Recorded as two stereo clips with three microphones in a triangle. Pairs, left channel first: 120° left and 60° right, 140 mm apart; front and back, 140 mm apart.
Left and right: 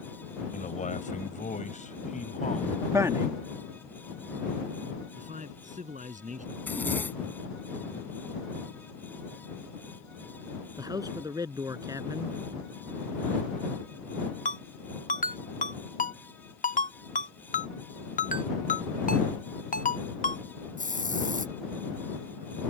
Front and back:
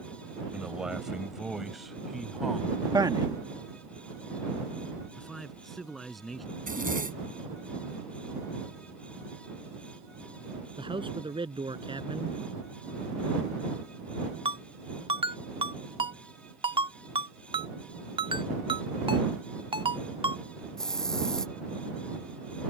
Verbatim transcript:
In a laughing voice, he hummed. Funny. The five civilized nations. The house with the red door, Captain.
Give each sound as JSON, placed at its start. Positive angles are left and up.
{"t": 0.5, "sound": "a man speaking", "azimuth_deg": 95}
{"t": 2.9, "sound": "a man speaking", "azimuth_deg": -125}
{"t": 5.2, "sound": "a man speaking", "azimuth_deg": -90}
{"t": 6.5, "sound": "a zipper", "azimuth_deg": -160}
{"t": 10.8, "sound": "a man speaking", "azimuth_deg": -125}
{"t": 14.4, "sound": "a ringtone", "azimuth_deg": 130}
{"t": 20.8, "sound": "a hiss", "azimuth_deg": -85}